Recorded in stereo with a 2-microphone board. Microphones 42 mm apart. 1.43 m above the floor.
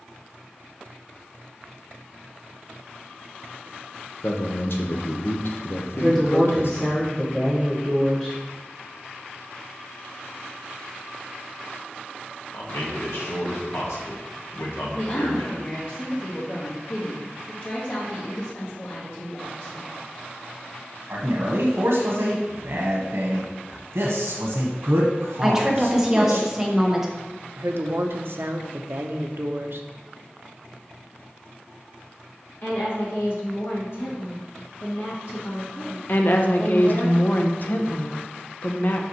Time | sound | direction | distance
4.2 | a man speaking | 65° left (ahead or behind) | 0.9 m
5.9 | a woman speaking | 15° left (ahead or behind) | 1.4 m
12.5 | a man speaking | 75° left (ahead or behind) | 1.6 m
14.9 | a woman speaking | 50° left (ahead or behind) | 1.3 m
21.1 | a man speaking | 75° right (ahead or behind) | 1.0 m
25.4 | a woman speaking | 10° right (ahead or behind) | 1.2 m
27.6 | a woman speaking | 65° right (ahead or behind) | 0.6 m
32.6 | a woman speaking | 70° left (ahead or behind) | 2 m
36.1 | a woman speaking | 45° left (ahead or behind) | 0.7 m